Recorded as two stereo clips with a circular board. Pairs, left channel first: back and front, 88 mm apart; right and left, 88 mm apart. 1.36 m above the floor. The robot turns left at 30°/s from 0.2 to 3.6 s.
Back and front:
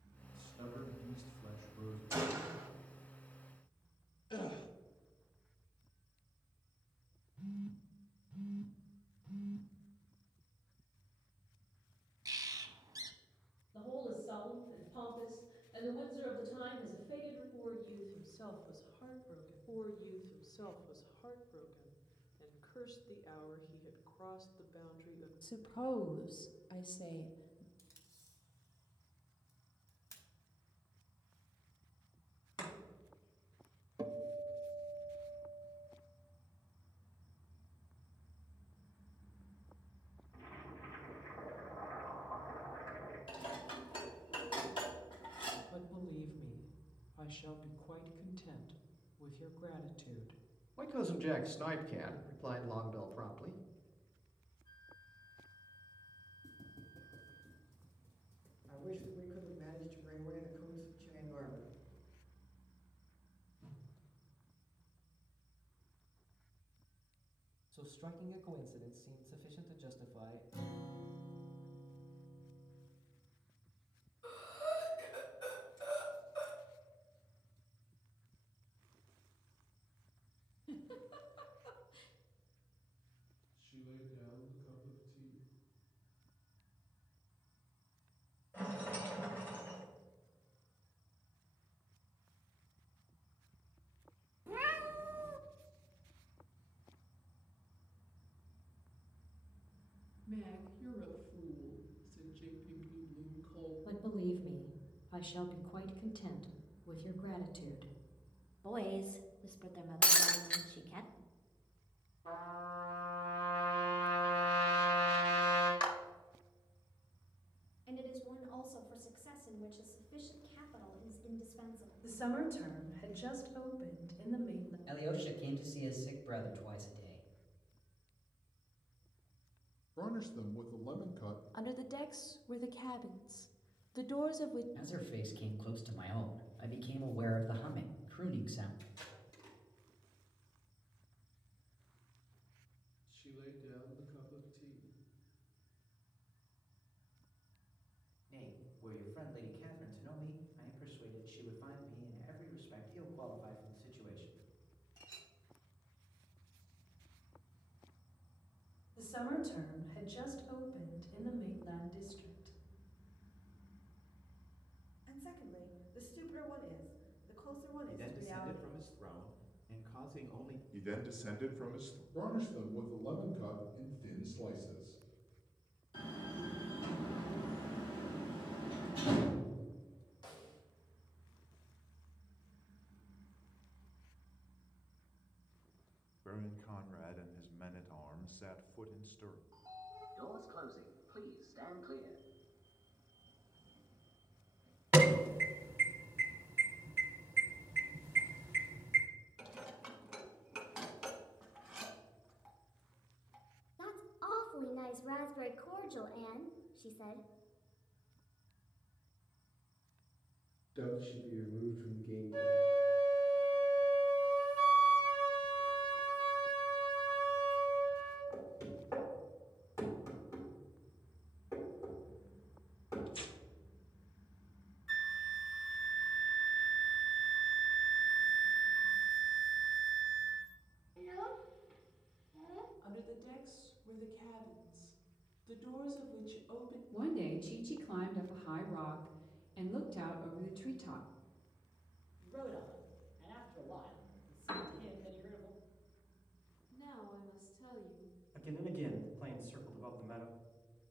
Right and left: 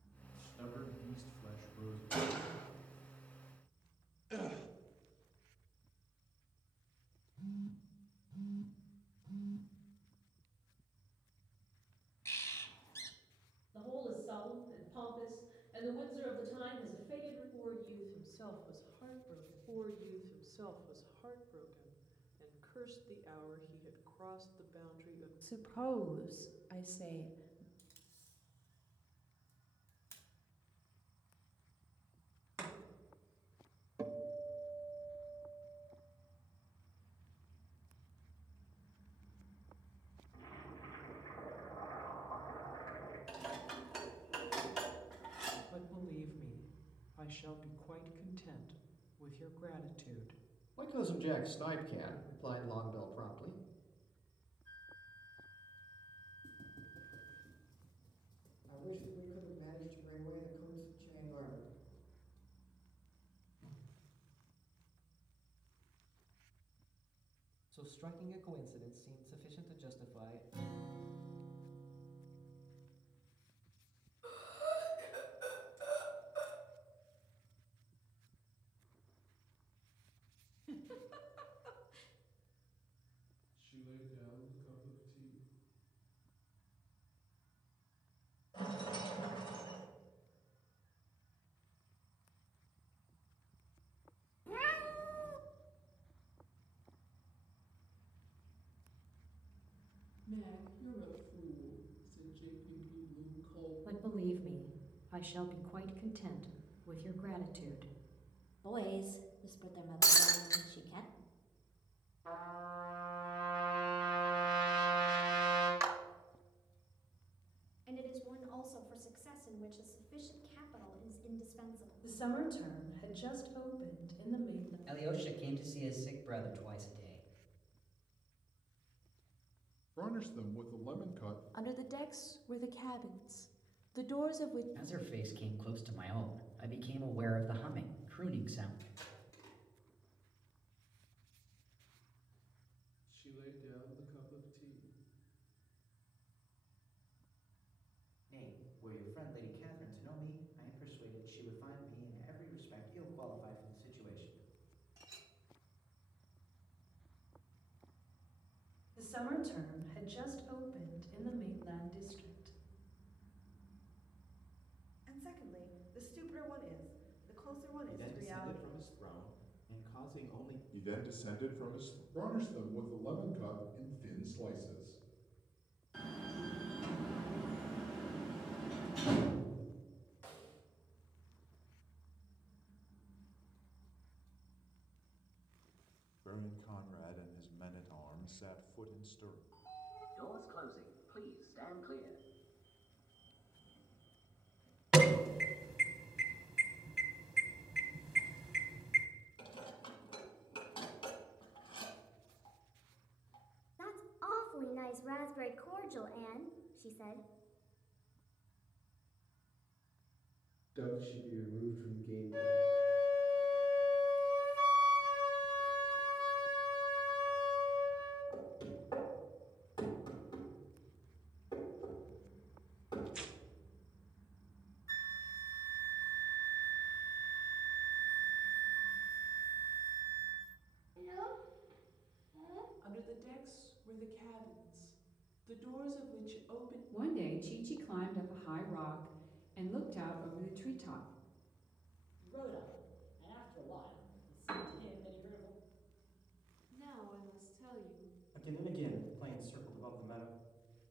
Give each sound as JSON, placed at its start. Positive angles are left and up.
{"t": 0.3, "sound": "a man speaking", "azimuth_deg": -15, "distance_m": 2.5}
{"t": 2.1, "sound": "a gunshot", "azimuth_deg": -30, "distance_m": 1.1}
{"t": 4.3, "sound": "a gasp", "azimuth_deg": 180, "distance_m": 0.7}
{"t": 7.4, "sound": "a phone buzzing", "azimuth_deg": 70, "distance_m": 0.6}
{"t": 12.2, "sound": "a bird", "azimuth_deg": -40, "distance_m": 0.7}
{"t": 13.7, "sound": "a woman speaking", "azimuth_deg": 150, "distance_m": 3.0}
{"t": 17.5, "sound": "a woman speaking", "azimuth_deg": -140, "distance_m": 1.7}
{"t": 19.7, "sound": "a woman speaking", "azimuth_deg": 135, "distance_m": 0.7}
{"t": 25.4, "sound": "a woman speaking", "azimuth_deg": -165, "distance_m": 0.8}
{"t": 27.8, "sound": "tape being pulled", "azimuth_deg": -140, "distance_m": 1.3}
{"t": 32.6, "sound": "chopping", "azimuth_deg": 150, "distance_m": 2.5}
{"t": 34.0, "sound": "a guitar", "azimuth_deg": 40, "distance_m": 0.7}
{"t": 40.3, "sound": "boiling", "azimuth_deg": -135, "distance_m": 2.5}
{"t": 43.3, "sound": "dishes clattering", "azimuth_deg": 180, "distance_m": 2.0}
{"t": 45.7, "sound": "a woman speaking", "azimuth_deg": -165, "distance_m": 1.2}
{"t": 50.8, "sound": "a man speaking", "azimuth_deg": -100, "distance_m": 1.2}
{"t": 54.6, "sound": "a flute", "azimuth_deg": -170, "distance_m": 1.7}
{"t": 56.4, "sound": "footsteps", "azimuth_deg": -150, "distance_m": 1.9}
{"t": 58.7, "sound": "a man speaking", "azimuth_deg": -100, "distance_m": 2.5}
{"t": 63.6, "sound": "a whoosh", "azimuth_deg": -80, "distance_m": 1.2}
{"t": 67.7, "sound": "a man speaking", "azimuth_deg": 45, "distance_m": 0.8}
{"t": 70.5, "sound": "a guitar", "azimuth_deg": 130, "distance_m": 1.0}
{"t": 74.2, "sound": "breathing", "azimuth_deg": -150, "distance_m": 3.5}
{"t": 80.7, "sound": "a giggle", "azimuth_deg": -175, "distance_m": 1.1}
{"t": 83.5, "sound": "a woman speaking", "azimuth_deg": 165, "distance_m": 3.0}
{"t": 88.5, "sound": "a rattle", "azimuth_deg": -110, "distance_m": 2.5}
{"t": 94.5, "sound": "a cat meowing", "azimuth_deg": -40, "distance_m": 0.6}
{"t": 100.3, "sound": "a woman speaking", "azimuth_deg": -100, "distance_m": 3.0}
{"t": 103.8, "sound": "a woman speaking", "azimuth_deg": 160, "distance_m": 1.1}
{"t": 108.6, "sound": "a woman speaking", "azimuth_deg": -105, "distance_m": 0.7}
{"t": 110.0, "sound": "breaking glass", "azimuth_deg": -110, "distance_m": 0.7}
{"t": 112.2, "sound": "a trumpet", "azimuth_deg": 180, "distance_m": 3.0}
{"t": 115.8, "sound": "a clap", "azimuth_deg": 145, "distance_m": 1.2}
{"t": 117.9, "sound": "a woman speaking", "azimuth_deg": 175, "distance_m": 2.0}
{"t": 122.0, "sound": "a woman speaking", "azimuth_deg": -120, "distance_m": 1.9}
{"t": 124.9, "sound": "a man speaking", "azimuth_deg": 175, "distance_m": 2.5}
{"t": 130.0, "sound": "a man speaking", "azimuth_deg": -165, "distance_m": 0.7}
{"t": 131.5, "sound": "a woman speaking", "azimuth_deg": -140, "distance_m": 0.6}
{"t": 134.8, "sound": "a man speaking", "azimuth_deg": 165, "distance_m": 1.3}
{"t": 138.8, "sound": "tape being pulled", "azimuth_deg": -145, "distance_m": 2.5}
{"t": 143.1, "sound": "a woman speaking", "azimuth_deg": -155, "distance_m": 2.5}
{"t": 148.3, "sound": "a man speaking", "azimuth_deg": -145, "distance_m": 3.0}
{"t": 155.0, "sound": "a clink", "azimuth_deg": 140, "distance_m": 1.3}
{"t": 159.0, "sound": "a woman speaking", "azimuth_deg": 165, "distance_m": 3.0}
{"t": 165.1, "sound": "a woman speaking", "azimuth_deg": 170, "distance_m": 1.8}
{"t": 167.9, "sound": "a man speaking", "azimuth_deg": -105, "distance_m": 0.8}
{"t": 170.7, "sound": "a man speaking", "azimuth_deg": -90, "distance_m": 1.9}
{"t": 172.1, "sound": "a man speaking", "azimuth_deg": 155, "distance_m": 3.5}
{"t": 175.9, "sound": "a door slam", "azimuth_deg": 180, "distance_m": 2.5}
{"t": 180.2, "sound": "a snare drum", "azimuth_deg": -160, "distance_m": 1.8}
{"t": 186.2, "sound": "a man speaking", "azimuth_deg": -110, "distance_m": 0.6}
{"t": 189.5, "sound": "a sliding door", "azimuth_deg": -40, "distance_m": 0.6}
{"t": 194.9, "sound": "an alarm", "azimuth_deg": 15, "distance_m": 1.1}
{"t": 199.4, "sound": "dishes clattering", "azimuth_deg": -85, "distance_m": 1.3}
{"t": 203.8, "sound": "a woman speaking", "azimuth_deg": -155, "distance_m": 0.8}
{"t": 210.8, "sound": "a man speaking", "azimuth_deg": -155, "distance_m": 2.0}
{"t": 212.3, "sound": "a flute", "azimuth_deg": -165, "distance_m": 3.0}
{"t": 218.3, "sound": "knocking", "azimuth_deg": -125, "distance_m": 2.5}
{"t": 223.1, "sound": "tearing paper", "azimuth_deg": 170, "distance_m": 0.9}
{"t": 224.9, "sound": "a flute", "azimuth_deg": -90, "distance_m": 0.6}
{"t": 231.0, "sound": "a child speaking", "azimuth_deg": 100, "distance_m": 0.7}
{"t": 232.8, "sound": "a woman speaking", "azimuth_deg": 155, "distance_m": 3.0}
{"t": 236.9, "sound": "a woman speaking", "azimuth_deg": -165, "distance_m": 2.0}
{"t": 242.2, "sound": "a man speaking", "azimuth_deg": -100, "distance_m": 2.5}
{"t": 244.5, "sound": "a piano", "azimuth_deg": -160, "distance_m": 2.0}
{"t": 246.7, "sound": "a woman speaking", "azimuth_deg": 150, "distance_m": 2.0}
{"t": 248.3, "sound": "a man speaking", "azimuth_deg": -115, "distance_m": 2.5}